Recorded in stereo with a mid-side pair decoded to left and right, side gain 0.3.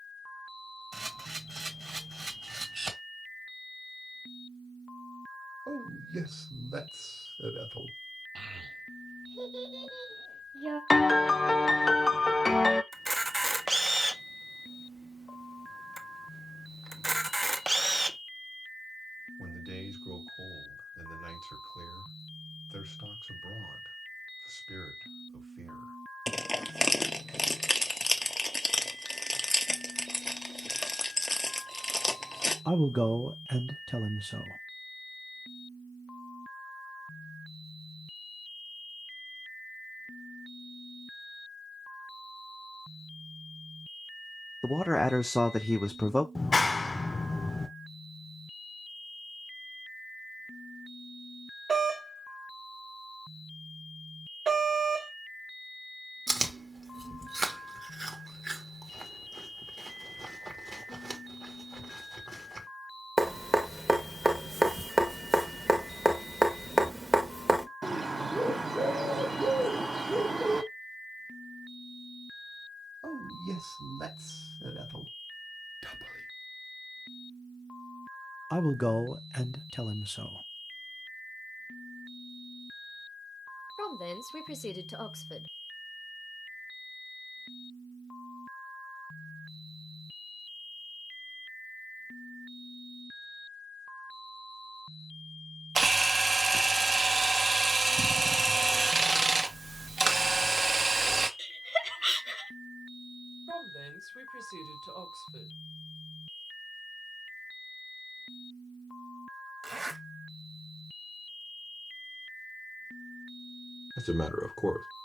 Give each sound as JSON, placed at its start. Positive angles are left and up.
{"t": 0.9, "sound": "a camera shutter", "azimuth_deg": -60, "distance_m": 1.7}
{"t": 5.7, "sound": "a man speaking", "azimuth_deg": -50, "distance_m": 1.5}
{"t": 8.3, "sound": "a child speaking", "azimuth_deg": -60, "distance_m": 1.7}
{"t": 10.9, "sound": "a piano", "azimuth_deg": 20, "distance_m": 0.5}
{"t": 12.9, "sound": "a camera shutter", "azimuth_deg": -25, "distance_m": 0.8}
{"t": 19.4, "sound": "a man speaking", "azimuth_deg": -65, "distance_m": 1.5}
{"t": 26.3, "sound": "crushing", "azimuth_deg": 10, "distance_m": 0.9}
{"t": 32.6, "sound": "a man speaking", "azimuth_deg": -15, "distance_m": 0.5}
{"t": 44.6, "sound": "a man speaking", "azimuth_deg": 5, "distance_m": 0.5}
{"t": 46.4, "sound": "a clap", "azimuth_deg": 30, "distance_m": 0.6}
{"t": 51.7, "sound": "a doorbell", "azimuth_deg": -55, "distance_m": 1.5}
{"t": 56.3, "sound": "chewing", "azimuth_deg": -35, "distance_m": 1.1}
{"t": 63.2, "sound": "dripping", "azimuth_deg": -30, "distance_m": 1.2}
{"t": 67.8, "sound": "a bird", "azimuth_deg": -55, "distance_m": 1.7}
{"t": 73.0, "sound": "a man speaking", "azimuth_deg": -65, "distance_m": 1.6}
{"t": 75.8, "sound": "whispering", "azimuth_deg": -50, "distance_m": 1.1}
{"t": 78.5, "sound": "a man speaking", "azimuth_deg": 0, "distance_m": 0.5}
{"t": 83.8, "sound": "a woman speaking", "azimuth_deg": 15, "distance_m": 0.8}
{"t": 95.8, "sound": "a camera shutter", "azimuth_deg": -50, "distance_m": 0.9}
{"t": 101.4, "sound": "laughter", "azimuth_deg": -5, "distance_m": 0.7}
{"t": 103.5, "sound": "a woman speaking", "azimuth_deg": -60, "distance_m": 1.5}
{"t": 109.6, "sound": "a zipper", "azimuth_deg": -55, "distance_m": 1.6}
{"t": 114.0, "sound": "a man speaking", "azimuth_deg": -10, "distance_m": 1.0}